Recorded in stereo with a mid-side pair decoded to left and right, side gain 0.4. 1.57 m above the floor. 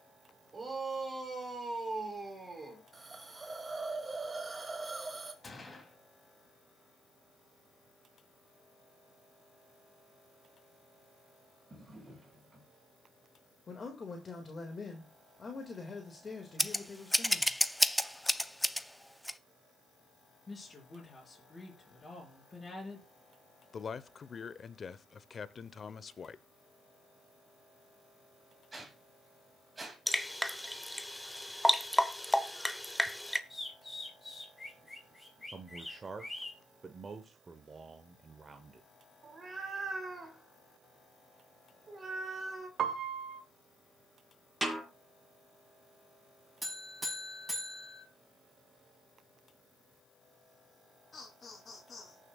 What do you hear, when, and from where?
0.5 s a shout: 40° right, 4.5 m
2.9 s a hiss: 30° right, 1.5 m
5.4 s a gunshot: 25° left, 2.5 m
11.7 s a drawer: 30° right, 5 m
13.7 s a man speaking: 40° left, 1.8 m
16.6 s scissors: 5° left, 0.5 m
20.5 s a woman speaking: 25° left, 4.5 m
23.7 s a man speaking: 45° left, 0.7 m
28.7 s a whoosh: 25° right, 2.5 m
30.1 s dripping: 5° left, 0.8 m
33.5 s a bird: 15° left, 3.5 m
35.5 s a man speaking: 40° right, 0.9 m
39.2 s a cat meowing: 40° right, 3 m
42.8 s a piano: 60° right, 0.7 m
44.6 s a snare drum: 20° right, 5 m
46.6 s a buzzer: 15° right, 6 m
51.1 s laughter: 35° left, 2.5 m